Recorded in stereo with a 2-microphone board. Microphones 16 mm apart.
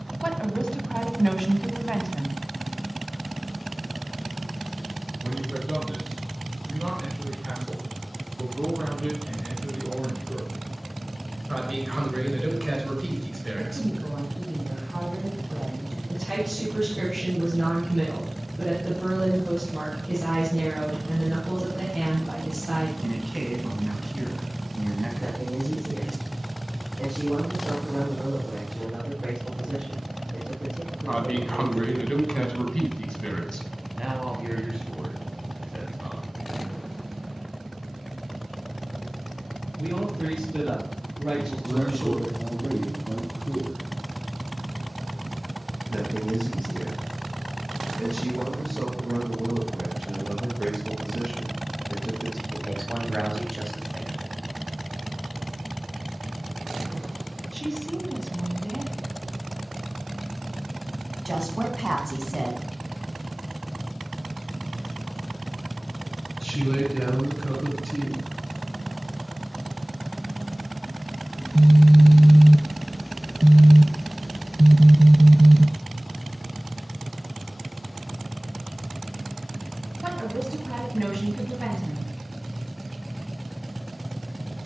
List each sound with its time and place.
0.2 s a woman speaking: 40° left (ahead or behind), 1.6 m
5.2 s a man speaking: 50° right (ahead or behind), 7 m
11.5 s a man speaking: 40° right (ahead or behind), 3.5 m
13.6 s a woman speaking: 5° left (ahead or behind), 3 m
16.1 s a woman speaking: 70° right (ahead or behind), 6.5 m
23.0 s a man speaking: 25° right (ahead or behind), 1.9 m
25.2 s a man speaking: 70° right (ahead or behind), 6.5 m
31.1 s a man speaking: 45° left (ahead or behind), 2.5 m
33.9 s a man speaking: 55° right (ahead or behind), 1.6 m
39.8 s a man speaking: 55° right (ahead or behind), 6.5 m
41.4 s a man speaking: 60° right (ahead or behind), 7 m
45.9 s a man speaking: 80° right, 5 m
52.5 s a man speaking: 35° right (ahead or behind), 1.9 m
57.5 s a woman speaking: 50° right (ahead or behind), 2 m
61.2 s a woman speaking: 15° right (ahead or behind), 2 m
66.4 s a woman speaking: 65° left (ahead or behind), 2.5 m
71.3 s a phone buzzing: 40° left (ahead or behind), 1.3 m
80.0 s a woman speaking: 75° left (ahead or behind), 5 m